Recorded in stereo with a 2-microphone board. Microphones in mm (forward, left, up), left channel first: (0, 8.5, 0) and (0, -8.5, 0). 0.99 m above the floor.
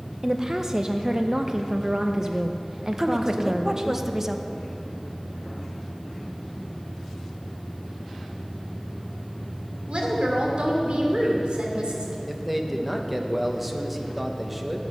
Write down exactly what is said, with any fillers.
In the passage, I heard a knocking from Veronica's room and Tell crossed me quickly, with her. What was the result? Little girl, don't be rude, said Missus If they did not get well as soon as he thought they should,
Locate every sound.
0.2 s a woman speaking: 30° right (ahead or behind), 0.5 m
3.0 s a woman speaking: 20° right (ahead or behind), 0.7 m
9.9 s a woman speaking: 85° right, 2.5 m
12.3 s a man speaking: 10° right (ahead or behind), 1.0 m